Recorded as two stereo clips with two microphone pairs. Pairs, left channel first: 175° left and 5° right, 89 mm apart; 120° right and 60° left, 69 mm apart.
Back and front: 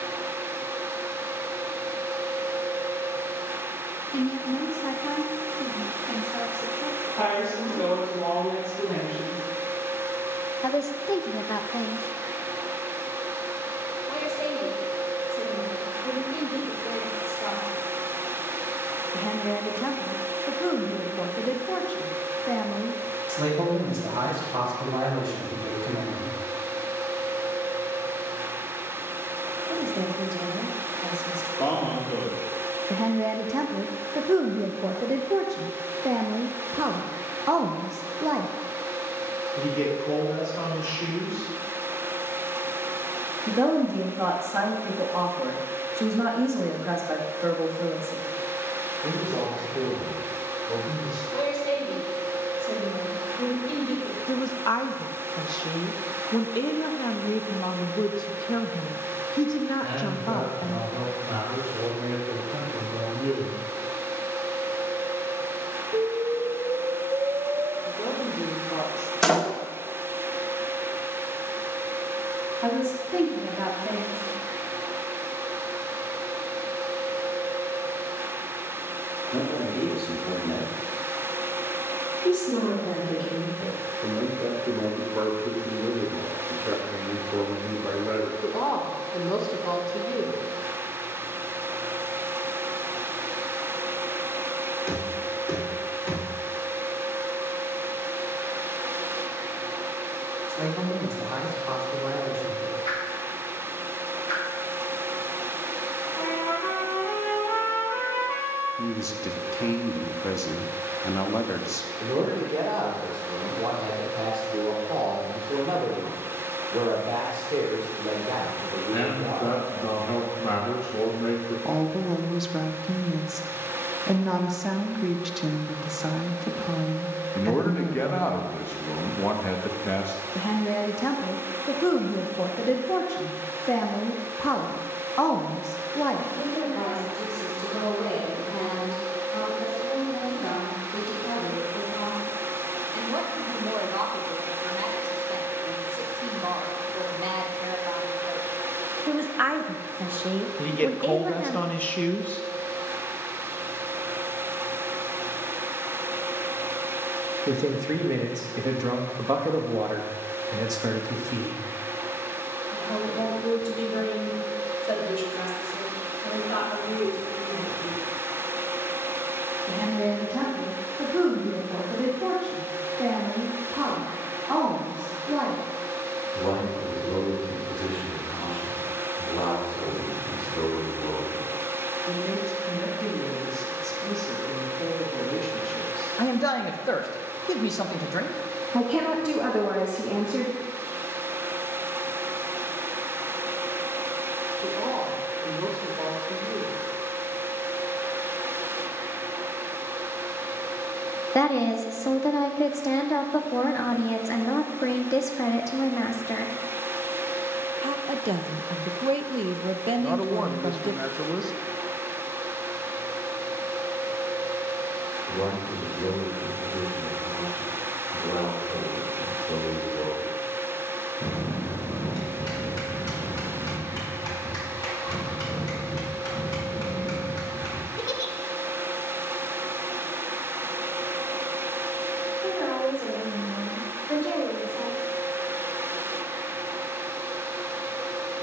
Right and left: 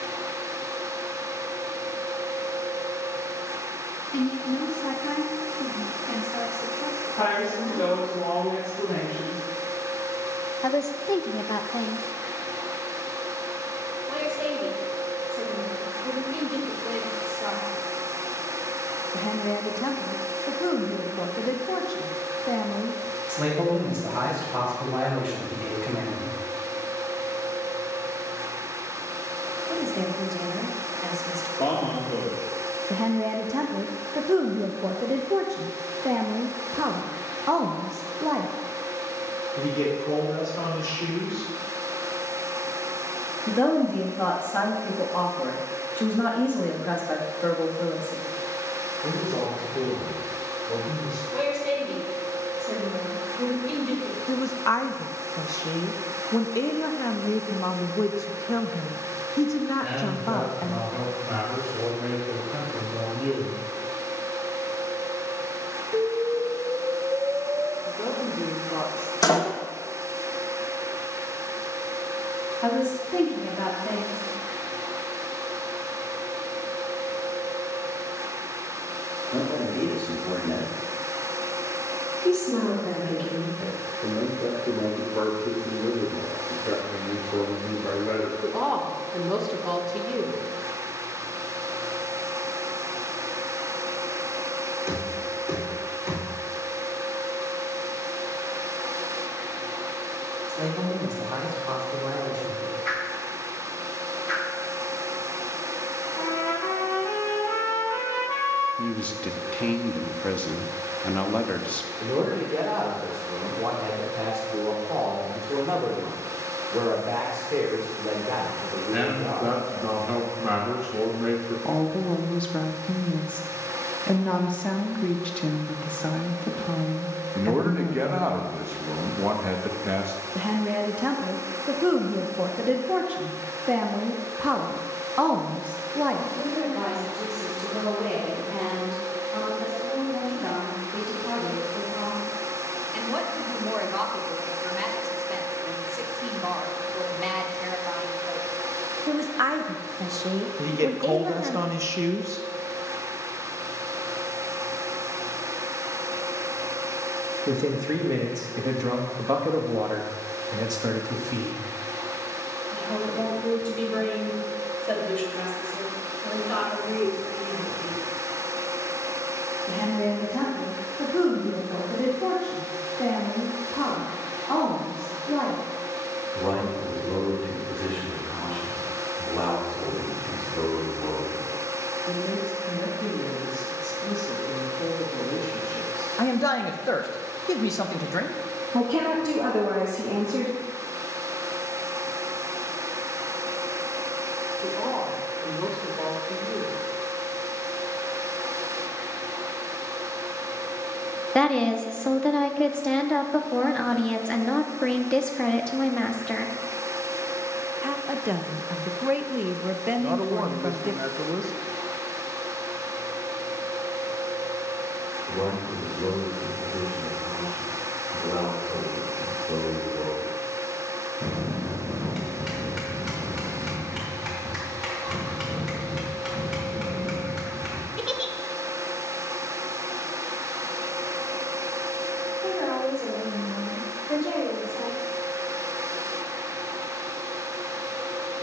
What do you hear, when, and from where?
4.1 s a woman speaking: 145° right, 0.9 m; by 8.2 s 105° right, 3 m
7.2 s a woman speaking: 100° right, 3.5 m
10.6 s a woman speaking: 135° right, 0.5 m
14.1 s a woman speaking: 120° left, 2 m
19.1 s a woman speaking: 115° right, 0.9 m
23.3 s a man speaking: 10° right, 2.5 m
29.7 s a woman speaking: 35° right, 1.3 m
31.6 s a man speaking: 130° right, 1.3 m
32.9 s a woman speaking: 35° left, 0.6 m
39.6 s a man speaking: 135° right, 2 m
43.5 s a woman speaking: 60° right, 1.3 m
49.0 s a man speaking: 70° right, 1.7 m
51.3 s a woman speaking: 140° left, 4 m
54.3 s a woman speaking: 150° right, 0.6 m
59.8 s a man speaking: 10° right, 1.7 m
65.9 s an explosion: 5° right, 1.0 m
67.9 s a woman speaking: 165° right, 1.0 m
69.2 s a door slam: 95° right, 0.8 m
72.6 s a woman speaking: 65° right, 1.8 m
79.3 s a man speaking: 175° right, 1.8 m
82.2 s a woman speaking: 160° left, 3 m
84.0 s a man speaking: 75° right, 2.5 m
88.4 s a woman speaking: 145° left, 1.2 m
94.9 s knocking: 110° left, 2 m
100.5 s a man speaking: 55° left, 1.8 m
102.8 s a whoosh: 160° left, 3.5 m
106.2 s a trumpet: 135° right, 1.8 m
108.8 s a man speaking: 165° right, 0.6 m
112.0 s a man speaking: 15° left, 2.5 m
118.9 s a man speaking: 140° left, 2.5 m
121.7 s a woman speaking: 75° right, 0.7 m
127.3 s a man speaking: 110° left, 0.9 m
130.3 s a woman speaking: 120° left, 0.7 m
136.2 s a woman speaking: 140° left, 3 m
142.9 s a woman speaking: 25° right, 1.3 m
149.1 s a woman speaking: 55° left, 0.7 m
150.6 s a man speaking: 100° left, 0.6 m
157.5 s a man speaking: 40° left, 1.1 m
162.7 s a woman speaking: 170° left, 2.5 m
169.7 s a woman speaking: 75° right, 1.6 m
176.3 s a man speaking: 170° left, 3 m
182.1 s a man speaking: 100° right, 1.3 m
186.2 s a man speaking: 140° right, 0.6 m
188.7 s a woman speaking: 70° left, 1.1 m
194.6 s a woman speaking: 40° right, 1.4 m
201.3 s a woman speaking: 175° left, 0.7 m
207.8 s a woman speaking: straight ahead, 0.6 m
210.0 s a man speaking: 75° left, 0.6 m
215.3 s a man speaking: straight behind, 2.5 m
221.2 s a bell: 140° left, 2 m
228.0 s a giggle: 135° left, 0.5 m
232.4 s a woman speaking: 120° right, 2.5 m